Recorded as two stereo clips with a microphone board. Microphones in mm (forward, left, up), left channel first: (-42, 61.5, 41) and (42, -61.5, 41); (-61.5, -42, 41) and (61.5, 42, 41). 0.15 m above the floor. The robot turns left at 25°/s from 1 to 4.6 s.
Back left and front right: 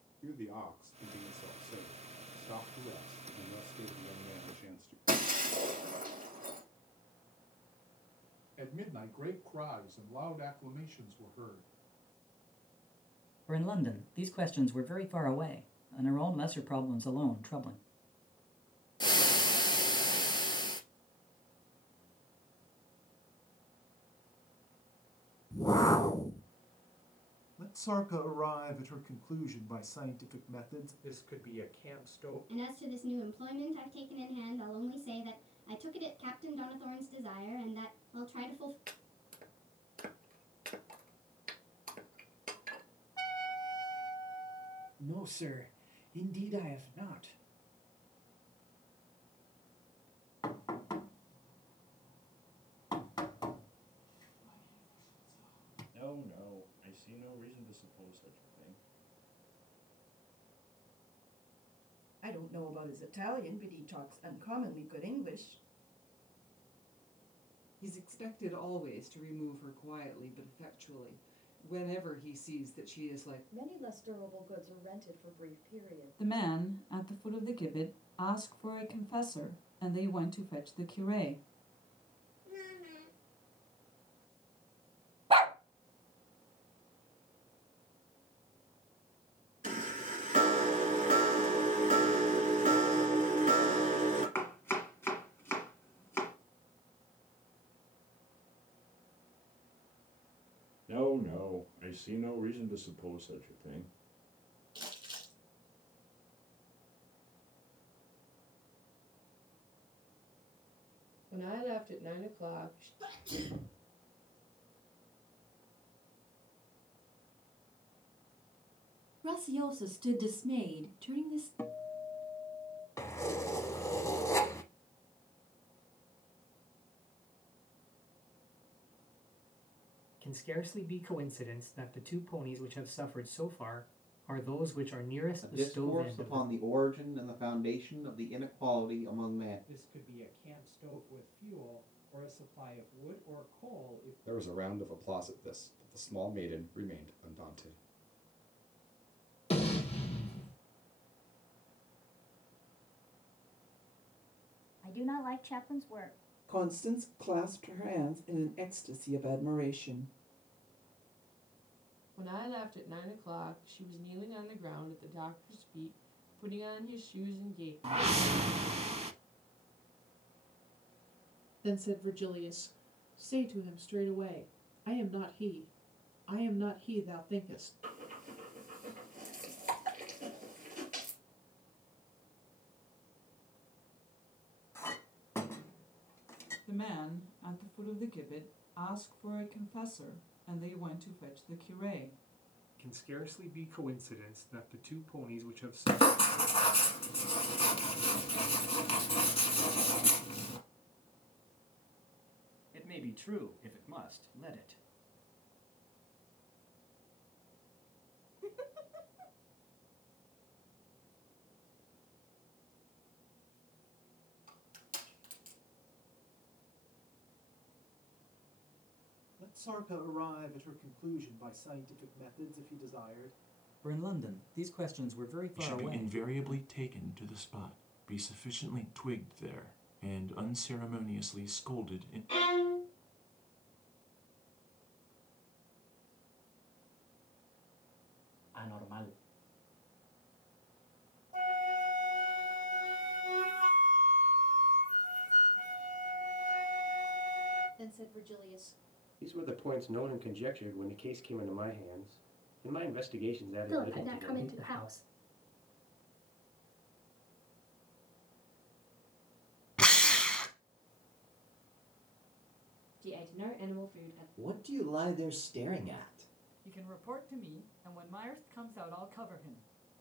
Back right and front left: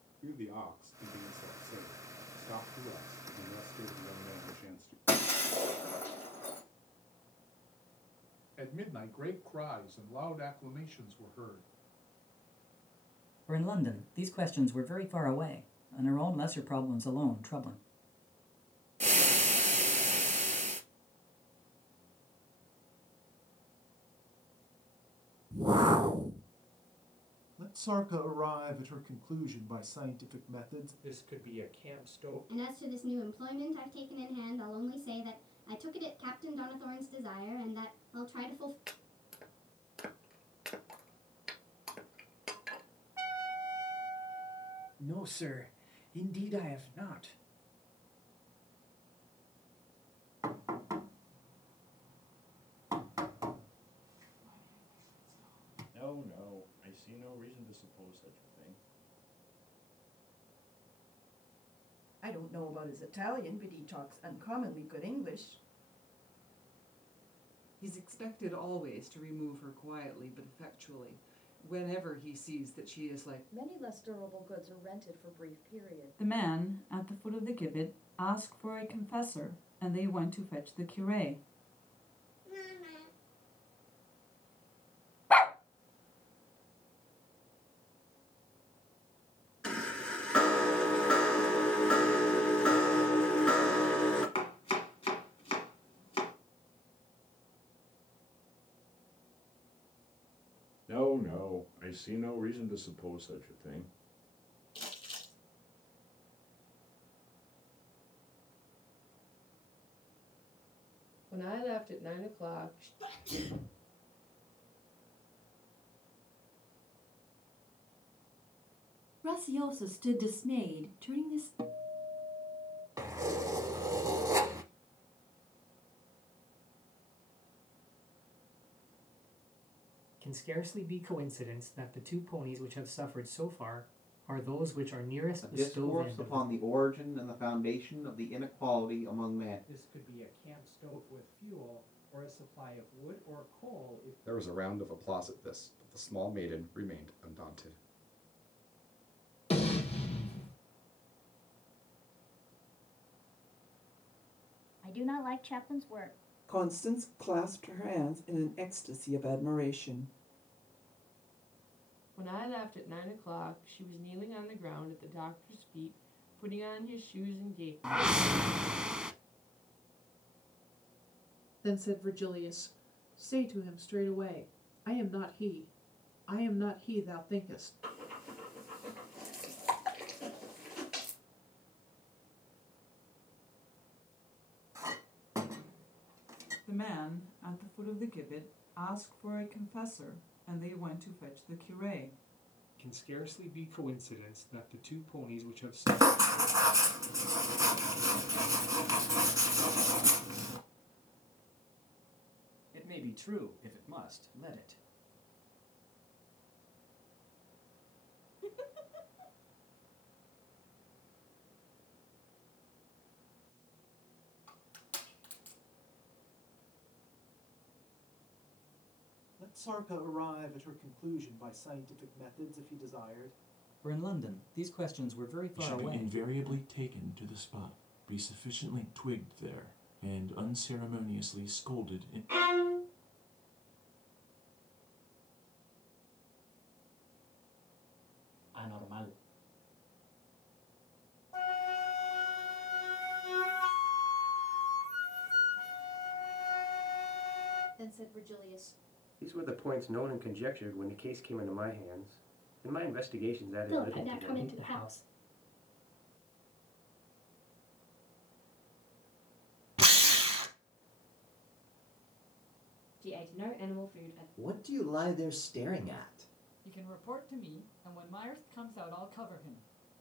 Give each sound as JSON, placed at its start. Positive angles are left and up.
{"t": 0.2, "sound": "a man speaking", "azimuth_deg": 20, "distance_m": 4.0}
{"t": 5.1, "sound": "breaking glass", "azimuth_deg": -70, "distance_m": 4.0}
{"t": 8.6, "sound": "a man speaking", "azimuth_deg": -60, "distance_m": 3.0}
{"t": 13.5, "sound": "a man speaking", "azimuth_deg": 180, "distance_m": 1.0}
{"t": 19.0, "sound": "frying", "azimuth_deg": 65, "distance_m": 0.6}
{"t": 25.5, "sound": "a whoosh", "azimuth_deg": 75, "distance_m": 0.9}
{"t": 27.6, "sound": "a man speaking", "azimuth_deg": 70, "distance_m": 1.2}
{"t": 31.0, "sound": "a woman speaking", "azimuth_deg": 65, "distance_m": 1.7}
{"t": 32.5, "sound": "a woman speaking", "azimuth_deg": -25, "distance_m": 2.5}
{"t": 38.9, "sound": "chopping", "azimuth_deg": -50, "distance_m": 1.3}
{"t": 43.2, "sound": "a trumpet", "azimuth_deg": 85, "distance_m": 1.2}
{"t": 45.0, "sound": "a man speaking", "azimuth_deg": -60, "distance_m": 2.5}
{"t": 50.4, "sound": "knocking", "azimuth_deg": 85, "distance_m": 0.9}
{"t": 55.9, "sound": "a man speaking", "azimuth_deg": -50, "distance_m": 3.5}
{"t": 62.2, "sound": "a woman speaking", "azimuth_deg": -45, "distance_m": 3.0}
{"t": 67.8, "sound": "a woman speaking", "azimuth_deg": 140, "distance_m": 1.5}
{"t": 73.5, "sound": "a woman speaking", "azimuth_deg": -50, "distance_m": 3.0}
{"t": 76.2, "sound": "a woman speaking", "azimuth_deg": 145, "distance_m": 1.3}
{"t": 82.5, "sound": "a child speaking", "azimuth_deg": -60, "distance_m": 3.5}
{"t": 85.3, "sound": "a dog barking", "azimuth_deg": -70, "distance_m": 0.7}
{"t": 89.6, "sound": "a chime", "azimuth_deg": -60, "distance_m": 2.0}
{"t": 94.3, "sound": "chopping", "azimuth_deg": -170, "distance_m": 2.0}
{"t": 100.9, "sound": "a man speaking", "azimuth_deg": -50, "distance_m": 2.5}
{"t": 104.8, "sound": "crumpling", "azimuth_deg": -100, "distance_m": 2.5}
{"t": 111.3, "sound": "a woman speaking", "azimuth_deg": -50, "distance_m": 3.5}
{"t": 113.0, "sound": "a sneeze", "azimuth_deg": -105, "distance_m": 2.5}
{"t": 119.2, "sound": "a woman speaking", "azimuth_deg": -40, "distance_m": 1.9}
{"t": 121.6, "sound": "a guitar", "azimuth_deg": 60, "distance_m": 0.6}
{"t": 123.0, "sound": "keys jangling", "azimuth_deg": 75, "distance_m": 0.8}
{"t": 130.2, "sound": "a man speaking", "azimuth_deg": 70, "distance_m": 1.5}
{"t": 135.4, "sound": "a man speaking", "azimuth_deg": -75, "distance_m": 2.0}
{"t": 139.7, "sound": "a woman speaking", "azimuth_deg": -80, "distance_m": 2.5}
{"t": 144.2, "sound": "a man speaking", "azimuth_deg": -45, "distance_m": 3.0}
{"t": 149.5, "sound": "an explosion", "azimuth_deg": 170, "distance_m": 1.1}
{"t": 154.8, "sound": "a woman speaking", "azimuth_deg": 150, "distance_m": 1.0}
{"t": 156.5, "sound": "a woman speaking", "azimuth_deg": -70, "distance_m": 4.0}
{"t": 162.2, "sound": "a woman speaking", "azimuth_deg": -75, "distance_m": 1.3}
{"t": 167.8, "sound": "a whoosh", "azimuth_deg": -45, "distance_m": 0.6}
{"t": 171.6, "sound": "a woman speaking", "azimuth_deg": -85, "distance_m": 2.5}
{"t": 177.8, "sound": "breathing", "azimuth_deg": -50, "distance_m": 3.0}
{"t": 184.8, "sound": "a clink", "azimuth_deg": 75, "distance_m": 0.9}
{"t": 186.7, "sound": "a woman speaking", "azimuth_deg": 150, "distance_m": 1.7}
{"t": 192.8, "sound": "a man speaking", "azimuth_deg": -125, "distance_m": 1.7}
{"t": 195.9, "sound": "writing", "azimuth_deg": 95, "distance_m": 1.5}
{"t": 202.7, "sound": "a man speaking", "azimuth_deg": 10, "distance_m": 1.1}
{"t": 208.4, "sound": "a giggle", "azimuth_deg": -115, "distance_m": 0.7}
{"t": 214.5, "sound": "crushing", "azimuth_deg": -70, "distance_m": 3.0}
{"t": 219.4, "sound": "a man speaking", "azimuth_deg": -55, "distance_m": 4.0}
{"t": 223.8, "sound": "a man speaking", "azimuth_deg": -105, "distance_m": 1.2}
{"t": 225.6, "sound": "a man speaking", "azimuth_deg": 30, "distance_m": 1.5}
{"t": 232.3, "sound": "a violin", "azimuth_deg": 100, "distance_m": 1.8}
{"t": 238.5, "sound": "a man speaking", "azimuth_deg": 60, "distance_m": 2.0}
{"t": 241.3, "sound": "a flute", "azimuth_deg": -80, "distance_m": 3.5}
{"t": 247.8, "sound": "a woman speaking", "azimuth_deg": -25, "distance_m": 2.0}
{"t": 249.2, "sound": "a man speaking", "azimuth_deg": -35, "distance_m": 1.6}
{"t": 253.7, "sound": "a woman speaking", "azimuth_deg": -115, "distance_m": 2.0}
{"t": 259.8, "sound": "a drill", "azimuth_deg": 45, "distance_m": 0.7}
{"t": 263.0, "sound": "a woman speaking", "azimuth_deg": -80, "distance_m": 3.0}
{"t": 264.4, "sound": "a man speaking", "azimuth_deg": -90, "distance_m": 3.0}
{"t": 266.6, "sound": "a man speaking", "azimuth_deg": -120, "distance_m": 1.7}